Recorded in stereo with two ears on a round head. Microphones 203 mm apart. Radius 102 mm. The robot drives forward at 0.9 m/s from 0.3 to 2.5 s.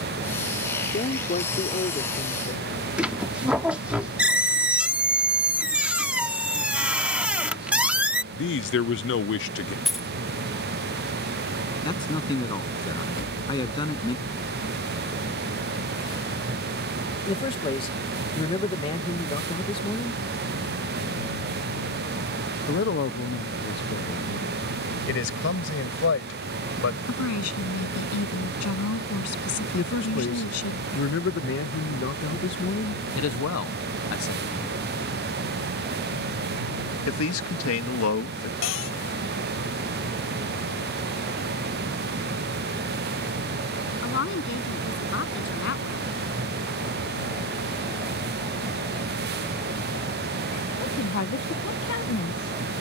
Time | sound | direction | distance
0.9 | a woman speaking | 40° left (ahead or behind) | ?
3.0 | a squeak | 5° right (ahead or behind) | ?
8.3 | a man speaking | 60° left (ahead or behind) | ?
9.8 | keys jangling | centre (ahead or behind) | ?
11.8 | a man speaking | 20° left (ahead or behind) | ?
13.2 | an explosion | 40° left (ahead or behind) | ?
17.3 | a man speaking | 25° left (ahead or behind) | ?
22.7 | a woman speaking | 50° left (ahead or behind) | ?
25.1 | a man speaking | 60° left (ahead or behind) | ?
27.1 | a woman speaking | 80° left | ?
29.7 | a man speaking | 60° left (ahead or behind) | ?
33.1 | a man speaking | 75° left (ahead or behind) | ?
37.1 | a man speaking | 75° left (ahead or behind) | ?
38.6 | a cupboard door | 65° left (ahead or behind) | ?
44.0 | a woman speaking | 55° left (ahead or behind) | ?
50.8 | a woman speaking | 55° left (ahead or behind) | ?